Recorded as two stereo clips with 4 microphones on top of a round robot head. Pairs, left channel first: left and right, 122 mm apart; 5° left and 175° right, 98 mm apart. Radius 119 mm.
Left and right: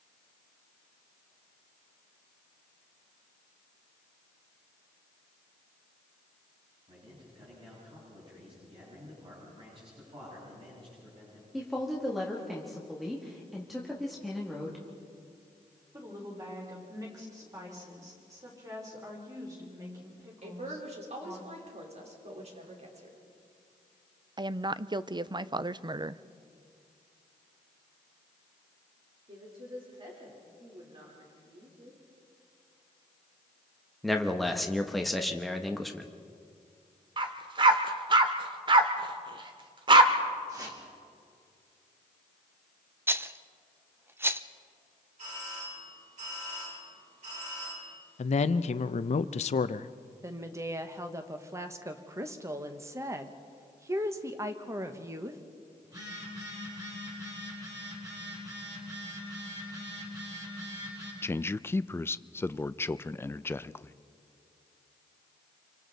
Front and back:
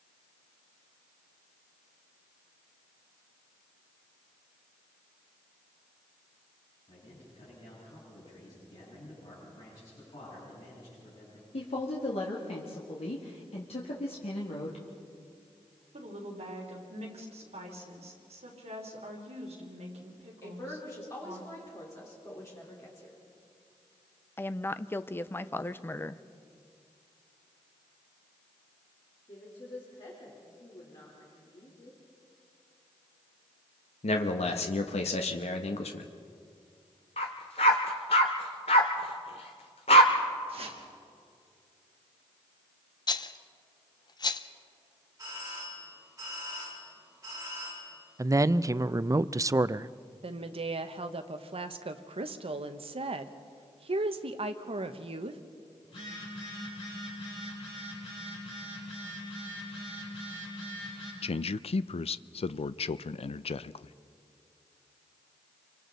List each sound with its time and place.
6.9 s a man speaking: 45° right, 9.5 m
11.5 s a woman speaking: straight ahead, 2 m
15.9 s a woman speaking: 155° right, 3 m
20.4 s a woman speaking: 60° right, 4 m
24.4 s a woman speaking: 55° right, 0.6 m
29.3 s a woman speaking: 40° right, 3.5 m
34.0 s a man speaking: straight ahead, 1.1 m
37.2 s a dog barking: 45° right, 1.1 m
40.5 s a whoosh: 155° right, 2.5 m
43.1 s a rattle: 20° right, 0.9 m
45.2 s a doorbell: 120° right, 6 m
48.2 s a man speaking: 125° left, 0.5 m
50.2 s a woman speaking: 155° right, 1.1 m
55.8 s a phone buzzing: 30° right, 9.5 m
61.2 s a man speaking: 20° left, 0.5 m